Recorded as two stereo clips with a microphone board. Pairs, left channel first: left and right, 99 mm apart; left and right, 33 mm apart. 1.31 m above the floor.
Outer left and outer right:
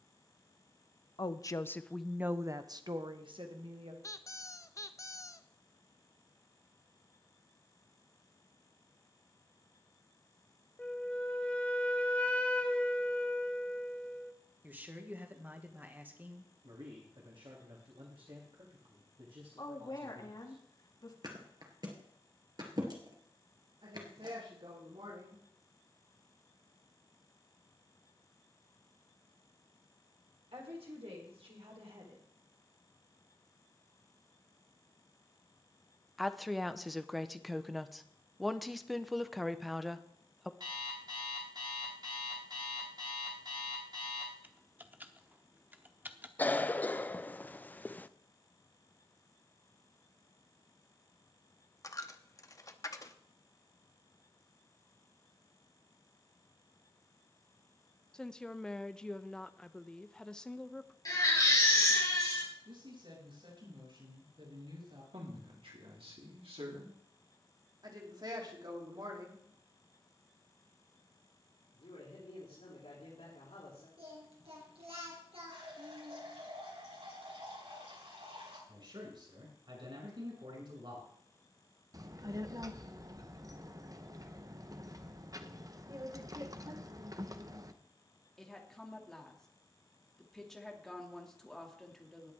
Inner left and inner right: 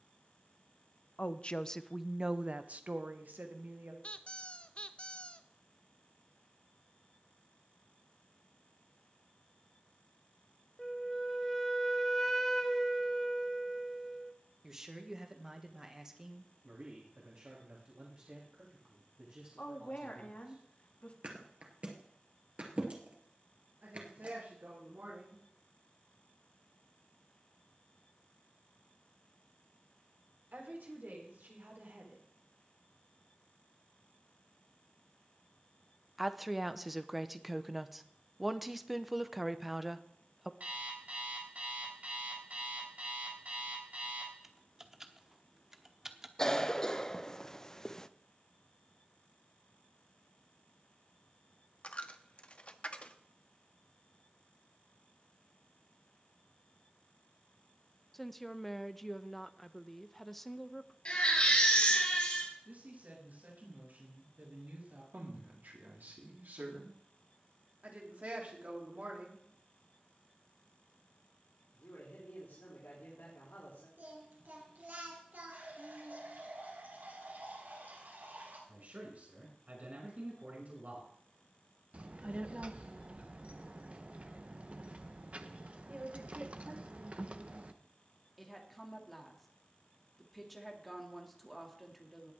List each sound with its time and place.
1.2 s a woman speaking: 50° left (ahead or behind), 0.7 m; by 3.9 s 65° right (ahead or behind), 1.5 m
4.0 s a squeak: 30° left (ahead or behind), 0.5 m
10.8 s a flute: 15° left (ahead or behind), 0.9 m
14.6 s a man speaking: 20° right (ahead or behind), 1.6 m
16.6 s a man speaking: 55° right (ahead or behind), 2.5 m
19.6 s a woman speaking: 45° left (ahead or behind), 2.5 m
21.2 s a thud: 45° right (ahead or behind), 2.5 m
23.8 s a woman speaking: 65° right (ahead or behind), 5 m
30.5 s a woman speaking: 75° right (ahead or behind), 3.5 m
36.2 s a woman speaking: centre (ahead or behind), 0.7 m
40.6 s an alarm clock: 50° right (ahead or behind), 3.5 m
44.4 s typing on a keyboard: 20° right (ahead or behind), 0.9 m
46.4 s a cough: 15° left (ahead or behind), 0.5 m
51.8 s a dropped coin: 35° left (ahead or behind), 0.8 m
58.1 s a woman speaking: 5° left (ahead or behind), 0.7 m
61.0 s a baby crying: 35° left (ahead or behind), 5 m
62.6 s a woman speaking: 60° right (ahead or behind), 7 m
65.1 s a man speaking: 70° right (ahead or behind), 3.5 m
67.8 s a woman speaking: 45° right (ahead or behind), 3 m
71.7 s a man speaking: 85° left, 5 m
74.0 s singing: 75° right (ahead or behind), 5 m
75.5 s a running tap: 80° right, 8.5 m
78.7 s a man speaking: 55° right (ahead or behind), 6 m
81.9 s a child speaking: 35° right (ahead or behind), 0.8 m
88.4 s a woman speaking: 5° left (ahead or behind), 2.5 m